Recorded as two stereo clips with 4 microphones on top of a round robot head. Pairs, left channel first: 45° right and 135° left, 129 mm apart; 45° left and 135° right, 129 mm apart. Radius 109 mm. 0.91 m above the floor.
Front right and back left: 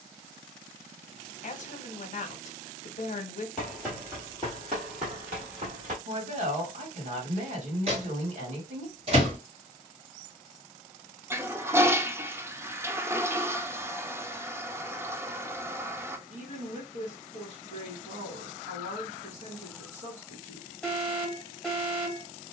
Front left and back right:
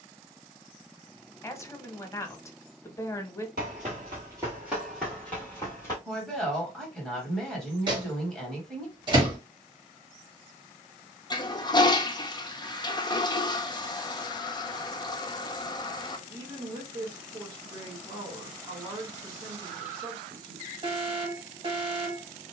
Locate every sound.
1.4 s a woman speaking: 25° right, 0.8 m
3.6 s running footsteps: 130° right, 1.0 m; by 6.0 s 110° left, 1.3 m
6.0 s a woman speaking: 130° left, 1.6 m
7.9 s a microwave: 170° left, 1.4 m
11.3 s a toilet flushing: 75° left, 0.6 m
16.3 s a woman speaking: 165° left, 1.7 m
20.8 s an alarm: 125° right, 1.7 m